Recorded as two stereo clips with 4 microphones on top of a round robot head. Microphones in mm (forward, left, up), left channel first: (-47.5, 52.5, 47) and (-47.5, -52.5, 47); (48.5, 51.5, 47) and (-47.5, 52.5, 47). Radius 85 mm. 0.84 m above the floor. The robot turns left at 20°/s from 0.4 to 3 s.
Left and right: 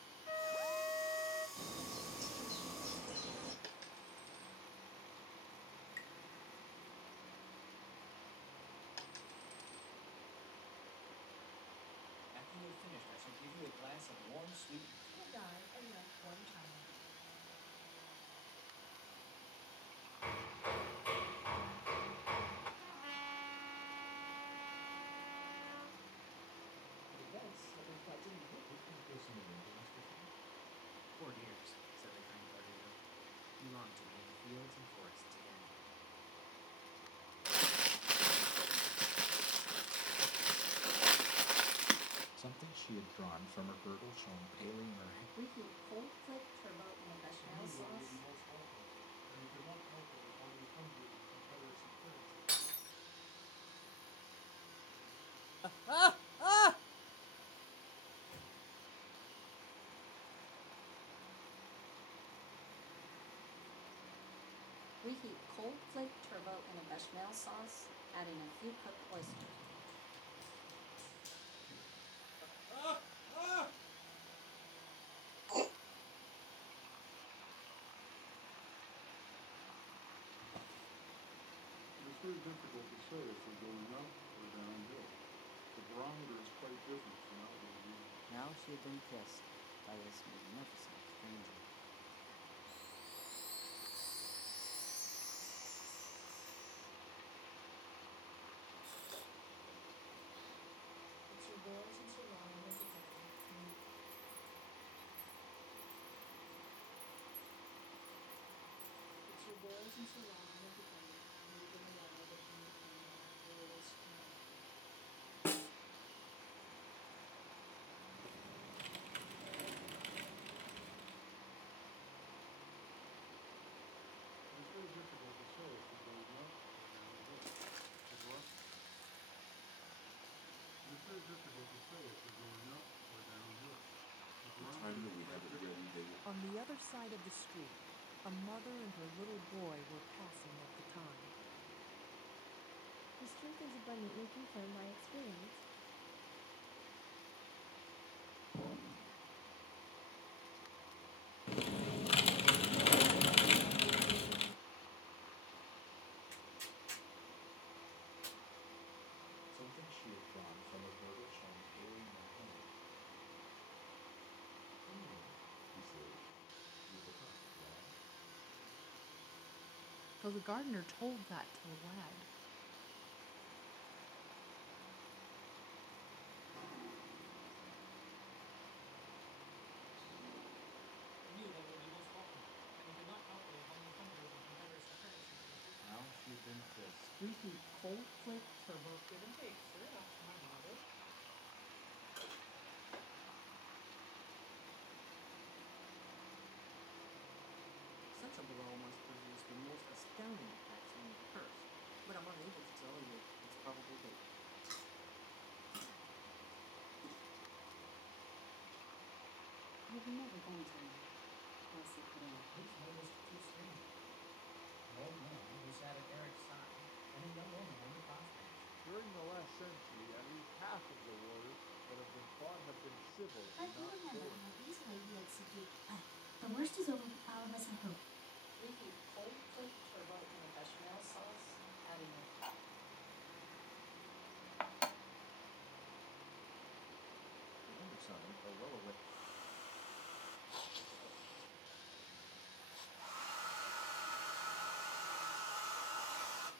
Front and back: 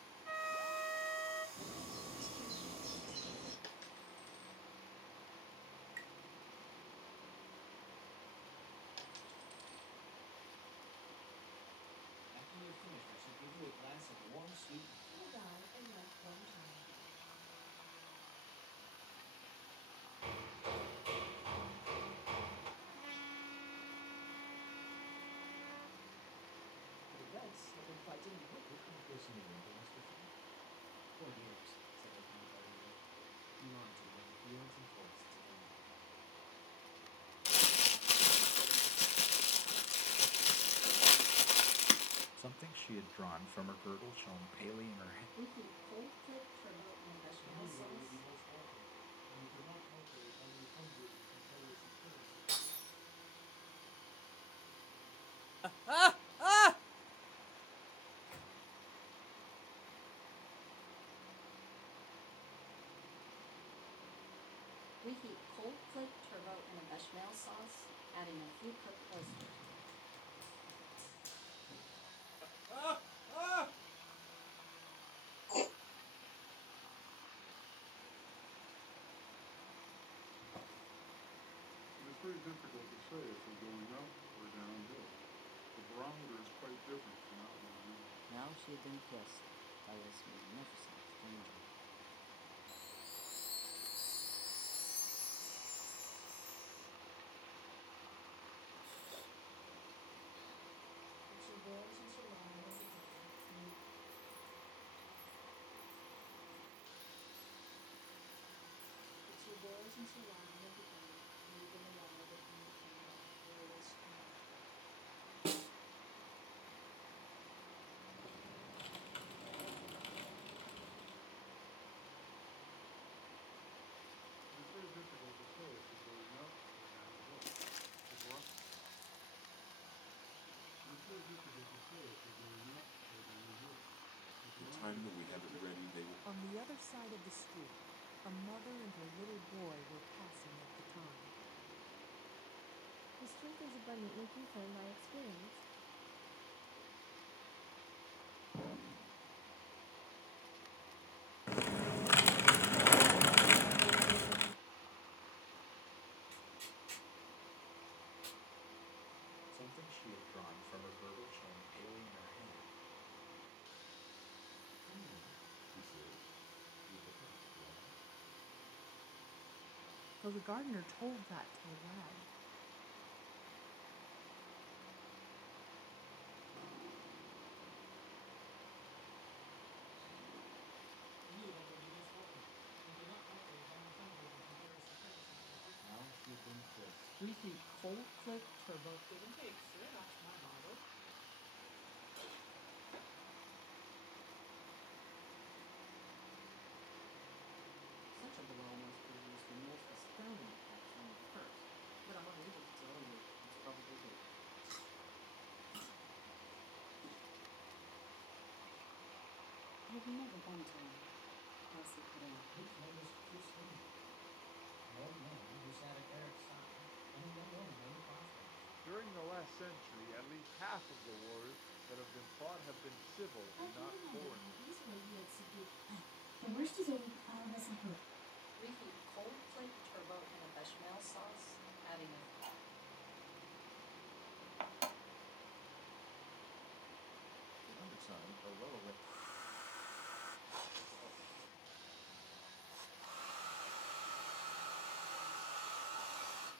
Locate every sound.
0.2 s a flute: 95° left, 1.5 m; by 1.5 s 75° left, 1.5 m
1.6 s a bird: 130° right, 6.5 m; by 3.5 s 160° right, 6.5 m
3.6 s a dropped coin: 45° right, 0.8 m
6.0 s tapping: 135° left, 0.8 m
9.0 s a dropped coin: 155° left, 2.5 m
12.3 s a man speaking: 155° right, 6.5 m
15.0 s a woman speaking: 175° right, 4.5 m
20.2 s hammering: 165° left, 1.8 m
22.8 s a trumpet: 155° right, 6 m
27.1 s a man speaking: 60° left, 3.5 m
28.7 s a man speaking: 85° left, 2 m
31.2 s a man speaking: 175° right, 2.5 m
37.5 s crumpling: 10° right, 0.6 m
42.4 s a man speaking: 60° left, 0.9 m
45.4 s a woman speaking: 150° right, 2.0 m
47.4 s a man speaking: 140° right, 5 m
52.5 s breaking glass: 165° right, 7 m
55.6 s a scream: 85° left, 0.6 m
58.1 s a microwave: 70° left, 3 m
65.0 s a woman speaking: 145° right, 2 m
69.1 s running footsteps: 105° left, 0.8 m; by 72.1 s 60° left, 2.5 m
72.4 s a scream: 65° left, 2.0 m
75.5 s writing: 30° right, 0.6 m
80.4 s a drawer: 80° right, 1.1 m
82.0 s a man speaking: 95° right, 1.4 m
88.3 s a man speaking: 145° left, 0.9 m
92.7 s a chime: 10° left, 1.9 m
98.8 s a gasp: 135° right, 4.5 m
101.3 s a woman speaking: 155° right, 5 m
102.7 s keys jangling: 160° right, 7 m
109.3 s a woman speaking: 135° left, 2.5 m
115.5 s a snare drum: 160° left, 0.9 m
118.1 s typing on a keyboard: 55° right, 0.5 m
124.5 s a man speaking: 90° right, 1.2 m
127.4 s crumpling: 15° right, 0.6 m
130.8 s a man speaking: 170° right, 6.5 m
134.6 s a man speaking: 40° left, 1.5 m
136.2 s a woman speaking: 145° right, 0.6 m
143.2 s a woman speaking: 140° left, 0.7 m
148.5 s an explosion: 85° left, 0.7 m
151.5 s typing on a keyboard: 65° left, 0.6 m
156.3 s tearing paper: 150° right, 5 m
159.5 s a man speaking: 65° left, 3.5 m
164.8 s a man speaking: 150° right, 5 m
170.2 s a woman speaking: straight behind, 0.5 m
176.4 s dripping: 150° right, 5.5 m
181.2 s a man speaking: 165° right, 5 m
185.8 s a man speaking: 175° left, 2.5 m
187.2 s a woman speaking: 25° left, 1.1 m
189.1 s a woman speaking: 25° left, 3.5 m
192.2 s dishes clattering: 155° right, 7 m
198.1 s a man speaking: 145° right, 1.4 m
204.6 s chewing: 135° right, 4.5 m
209.9 s a woman speaking: 30° left, 1.9 m
212.5 s a man speaking: 155° right, 5 m
218.8 s a man speaking: 80° left, 0.7 m
223.6 s a woman speaking: 175° right, 5.5 m
225.9 s a woman speaking: 140° right, 5.5 m
228.6 s a woman speaking: 35° left, 3.5 m
232.4 s cutlery clinking: 170° left, 1.1 m
237.7 s a man speaking: 135° left, 1.3 m
239.0 s a hair dryer: 65° left, 1.2 m
240.5 s breathing: 120° left, 0.7 m
243.0 s a hair dryer: 145° right, 5 m